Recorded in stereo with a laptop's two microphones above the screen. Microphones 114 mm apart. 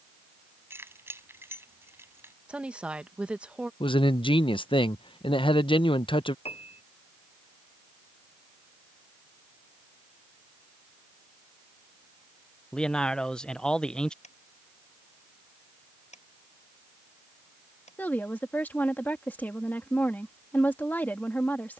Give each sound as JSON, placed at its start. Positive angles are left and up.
{"t": 0.7, "sound": "keys jangling", "side_deg": -20}
{"t": 2.5, "sound": "a woman speaking", "side_deg": -10}
{"t": 3.8, "sound": "a man speaking", "side_deg": 45}
{"t": 6.5, "sound": "a piano", "side_deg": 60}
{"t": 12.7, "sound": "a man speaking", "side_deg": 5}
{"t": 14.2, "sound": "tapping", "side_deg": 85}
{"t": 18.0, "sound": "a woman speaking", "side_deg": 15}